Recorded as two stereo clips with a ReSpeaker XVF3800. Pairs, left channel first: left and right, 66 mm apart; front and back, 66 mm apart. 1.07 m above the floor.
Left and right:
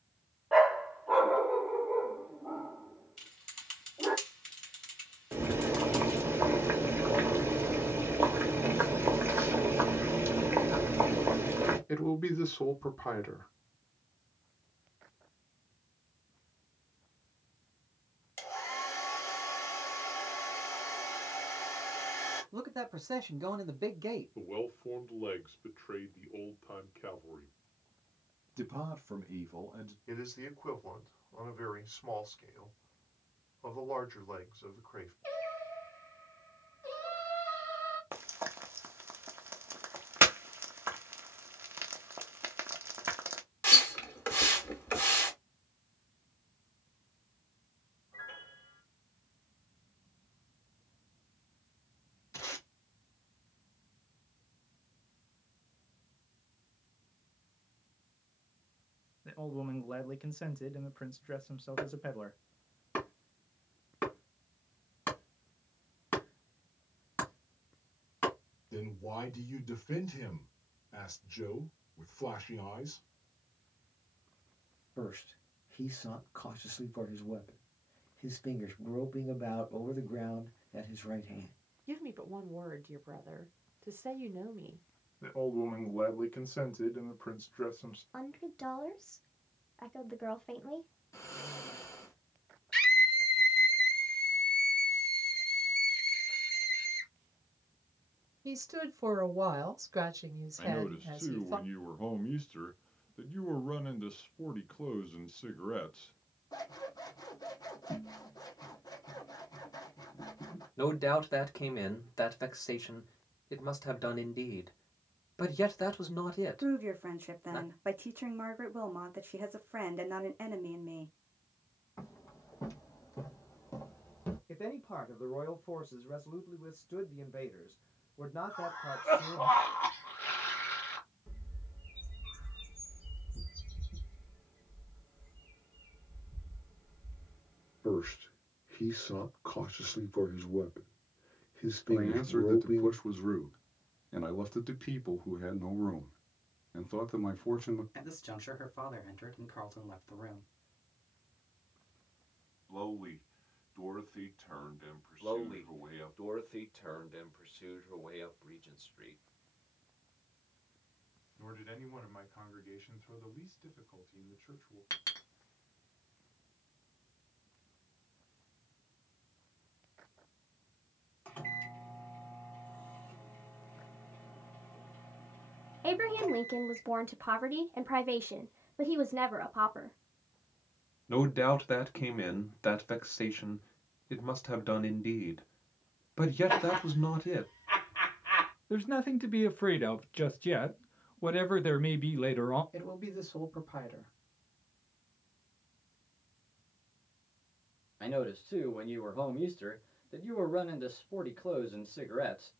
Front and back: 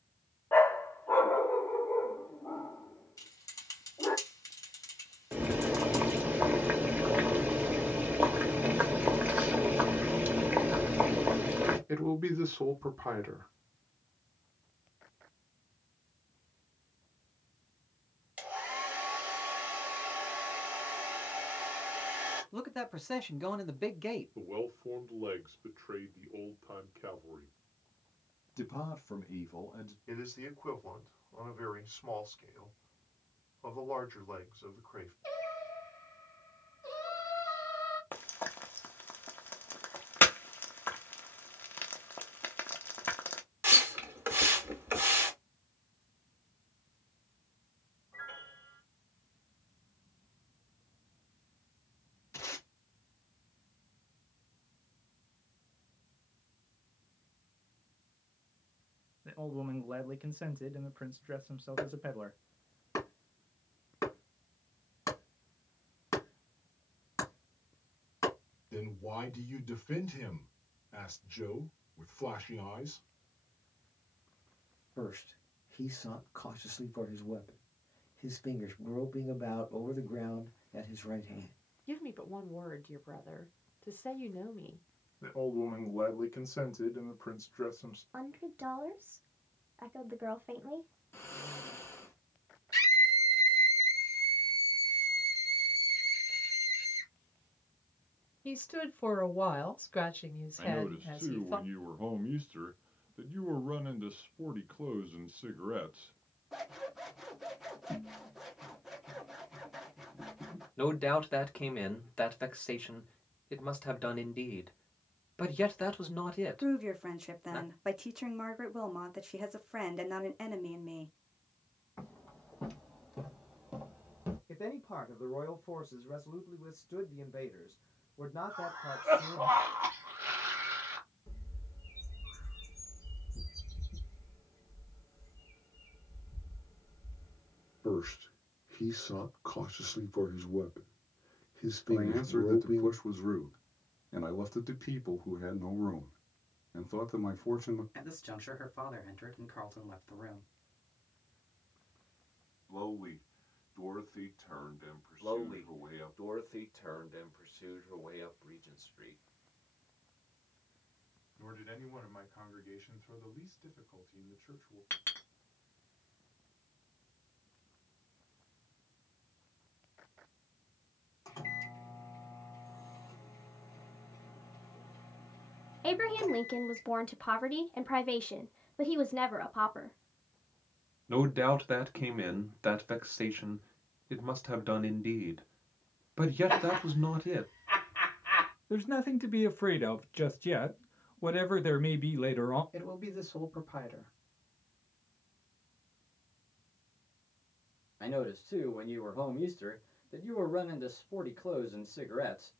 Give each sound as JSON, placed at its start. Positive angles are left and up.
{"t": 0.5, "sound": "a dog barking", "azimuth_deg": -10, "distance_m": 0.6}
{"t": 3.2, "sound": "typing on a keyboard", "azimuth_deg": 10, "distance_m": 1.7}
{"t": 5.3, "sound": "boiling", "azimuth_deg": -125, "distance_m": 0.8}
{"t": 11.9, "sound": "a man speaking", "azimuth_deg": 140, "distance_m": 1.0}
{"t": 18.4, "sound": "a hair dryer", "azimuth_deg": 120, "distance_m": 1.3}
{"t": 22.5, "sound": "a man speaking", "azimuth_deg": -90, "distance_m": 0.6}
{"t": 24.4, "sound": "a man speaking", "azimuth_deg": 145, "distance_m": 0.9}
{"t": 28.6, "sound": "a man speaking", "azimuth_deg": -40, "distance_m": 0.8}
{"t": 30.1, "sound": "a man speaking", "azimuth_deg": 55, "distance_m": 2.5}
{"t": 35.2, "sound": "singing", "azimuth_deg": 35, "distance_m": 1.4}
{"t": 38.1, "sound": "frying", "azimuth_deg": -45, "distance_m": 0.6}
{"t": 43.6, "sound": "a splash", "azimuth_deg": 140, "distance_m": 1.1}
{"t": 48.1, "sound": "a piano", "azimuth_deg": 55, "distance_m": 2.5}
{"t": 52.3, "sound": "tape being pulled", "azimuth_deg": 45, "distance_m": 1.1}
{"t": 59.2, "sound": "a man speaking", "azimuth_deg": 150, "distance_m": 0.5}
{"t": 61.8, "sound": "chopping", "azimuth_deg": 35, "distance_m": 1.8}
{"t": 68.7, "sound": "a man speaking", "azimuth_deg": 55, "distance_m": 1.8}
{"t": 75.0, "sound": "a man speaking", "azimuth_deg": 40, "distance_m": 1.4}
{"t": 81.9, "sound": "a woman speaking", "azimuth_deg": -50, "distance_m": 0.8}
{"t": 85.2, "sound": "a man speaking", "azimuth_deg": 25, "distance_m": 1.0}
{"t": 88.1, "sound": "a woman speaking", "azimuth_deg": 165, "distance_m": 0.8}
{"t": 91.1, "sound": "snoring", "azimuth_deg": 50, "distance_m": 1.1}
{"t": 92.7, "sound": "a scream", "azimuth_deg": 10, "distance_m": 2.5}
{"t": 98.5, "sound": "a woman speaking", "azimuth_deg": -65, "distance_m": 0.8}
{"t": 100.6, "sound": "a man speaking", "azimuth_deg": 150, "distance_m": 0.5}
{"t": 106.5, "sound": "scissors", "azimuth_deg": 95, "distance_m": 0.9}
{"t": 110.8, "sound": "a man speaking", "azimuth_deg": 70, "distance_m": 1.2}
{"t": 116.6, "sound": "a woman speaking", "azimuth_deg": -105, "distance_m": 0.7}
{"t": 122.0, "sound": "footsteps", "azimuth_deg": 60, "distance_m": 2.0}
{"t": 124.5, "sound": "a man speaking", "azimuth_deg": 30, "distance_m": 0.7}
{"t": 128.5, "sound": "a cough", "azimuth_deg": 140, "distance_m": 0.5}
{"t": 131.3, "sound": "a bird", "azimuth_deg": 25, "distance_m": 1.8}
{"t": 137.8, "sound": "a man speaking", "azimuth_deg": 35, "distance_m": 1.8}
{"t": 141.9, "sound": "a man speaking", "azimuth_deg": 15, "distance_m": 1.0}
{"t": 147.9, "sound": "a man speaking", "azimuth_deg": 55, "distance_m": 2.5}
{"t": 152.7, "sound": "a man speaking", "azimuth_deg": 10, "distance_m": 1.9}
{"t": 155.2, "sound": "a man speaking", "azimuth_deg": 10, "distance_m": 1.4}
{"t": 161.4, "sound": "a man speaking", "azimuth_deg": 45, "distance_m": 2.5}
{"t": 164.9, "sound": "a clink", "azimuth_deg": 55, "distance_m": 1.2}
{"t": 171.2, "sound": "a microwave", "azimuth_deg": 25, "distance_m": 1.4}
{"t": 175.8, "sound": "a woman speaking", "azimuth_deg": -60, "distance_m": 0.7}
{"t": 181.1, "sound": "a man speaking", "azimuth_deg": 135, "distance_m": 0.8}
{"t": 186.5, "sound": "laughter", "azimuth_deg": 50, "distance_m": 2.5}
{"t": 188.7, "sound": "a man speaking", "azimuth_deg": 30, "distance_m": 0.6}
{"t": 192.7, "sound": "a man speaking", "azimuth_deg": 45, "distance_m": 1.6}
{"t": 198.0, "sound": "a man speaking", "azimuth_deg": 25, "distance_m": 1.0}